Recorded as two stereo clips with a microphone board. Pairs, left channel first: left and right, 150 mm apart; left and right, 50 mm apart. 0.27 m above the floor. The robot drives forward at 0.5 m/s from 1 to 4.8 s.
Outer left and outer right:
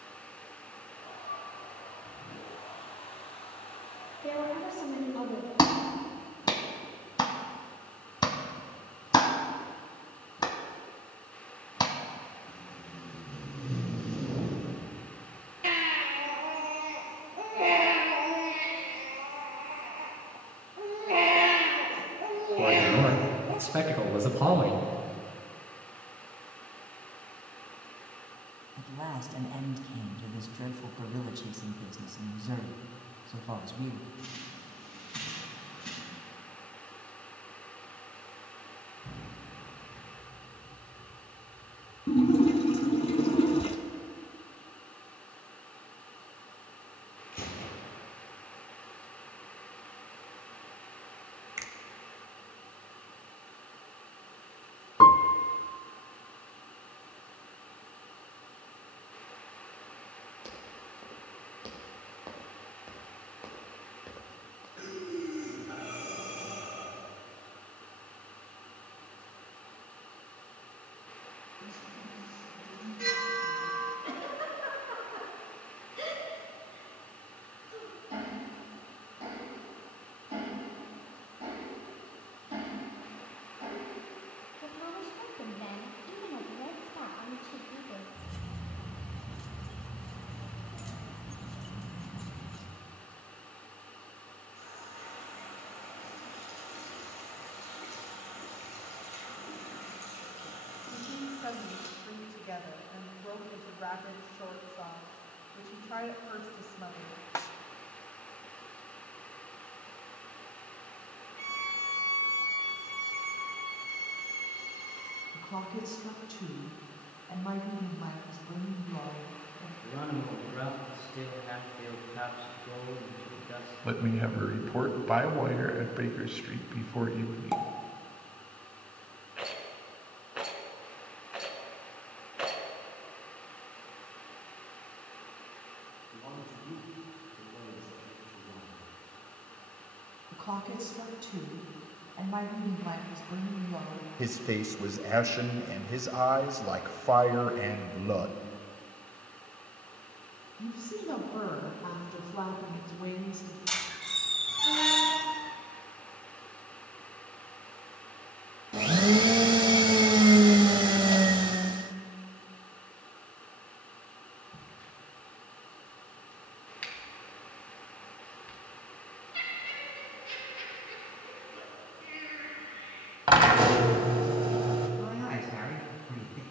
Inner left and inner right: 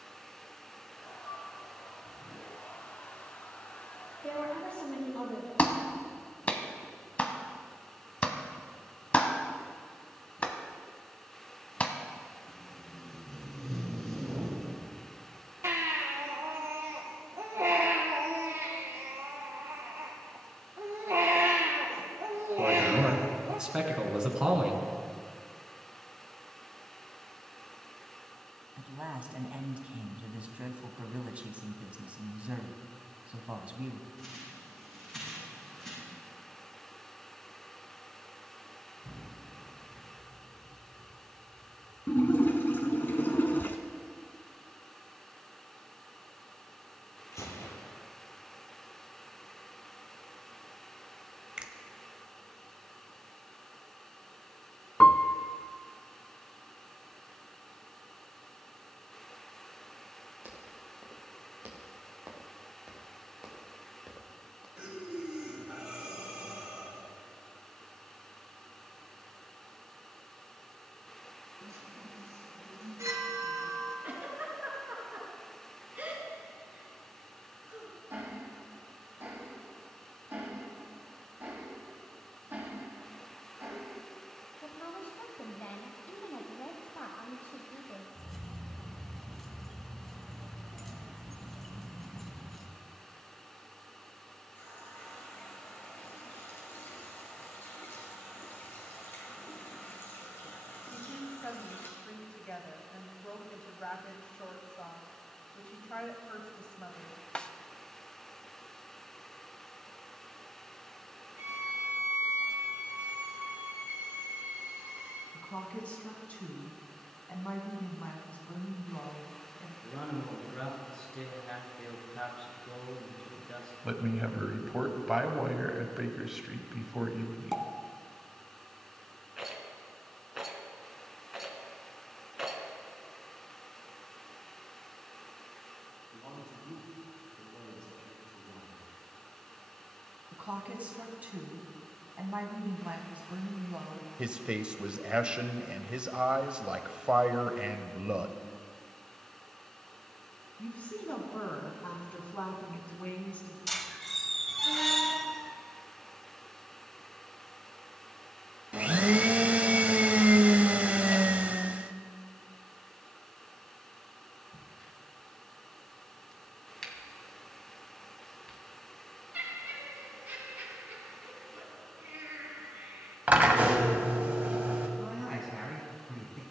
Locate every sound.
1.2 s a flute: 90° left, 1.8 m; by 1.5 s 85° left, 1.8 m
4.2 s a woman speaking: 30° left (ahead or behind), 8 m
5.6 s a clap: 30° left (ahead or behind), 1.4 m
12.5 s tape being pulled: 5° left (ahead or behind), 3 m
15.6 s a baby crying: 60° right (ahead or behind), 3 m
22.6 s a man speaking: 15° right (ahead or behind), 3 m
28.8 s a man speaking: 30° right (ahead or behind), 1.5 m
34.2 s a bird: 5° left (ahead or behind), 7.5 m
39.0 s an explosion: centre (ahead or behind), 2 m
42.1 s a splash: 40° left (ahead or behind), 1.1 m
47.3 s a gunshot: 80° left, 2 m
51.6 s a finger snap: 20° right (ahead or behind), 1.0 m
55.0 s a piano: 30° left (ahead or behind), 0.7 m
60.5 s footsteps: 40° right (ahead or behind), 4 m; by 64.7 s 5° left (ahead or behind), 2.5 m
64.8 s breathing: 10° right (ahead or behind), 7.5 m
71.6 s a chime: 70° right (ahead or behind), 2.5 m
74.0 s a giggle: 35° right (ahead or behind), 4.5 m
78.1 s ticking: 45° right (ahead or behind), 4.5 m
84.6 s a woman speaking: 45° left (ahead or behind), 1.2 m
88.2 s keys jangling: 5° left (ahead or behind), 1.5 m
94.5 s a running tap: 45° left (ahead or behind), 3 m
100.9 s a woman speaking: 25° left (ahead or behind), 1.8 m
107.3 s a snare drum: 20° left (ahead or behind), 0.6 m
111.4 s a violin: 40° right (ahead or behind), 4 m
115.3 s a woman speaking: 30° left (ahead or behind), 3 m
119.8 s a man speaking: 10° left (ahead or behind), 3.5 m
123.8 s a man speaking: 5° right (ahead or behind), 1.5 m
127.5 s a pop: 5° right (ahead or behind), 1.4 m
129.4 s a rattle: 5° right (ahead or behind), 2 m
136.1 s a man speaking: 10° left (ahead or behind), 6 m
140.3 s a woman speaking: 35° right (ahead or behind), 2.5 m
144.2 s a man speaking: 20° right (ahead or behind), 0.9 m
150.6 s a woman speaking: 30° left (ahead or behind), 3 m
153.7 s a squeak: 5° left (ahead or behind), 0.7 m
158.7 s a blender: 30° right (ahead or behind), 0.6 m
164.5 s a crack: 10° left (ahead or behind), 2.5 m
169.3 s laughter: 35° right (ahead or behind), 3 m
173.3 s a drill: 35° right (ahead or behind), 1.8 m
175.0 s a man speaking: centre (ahead or behind), 2.5 m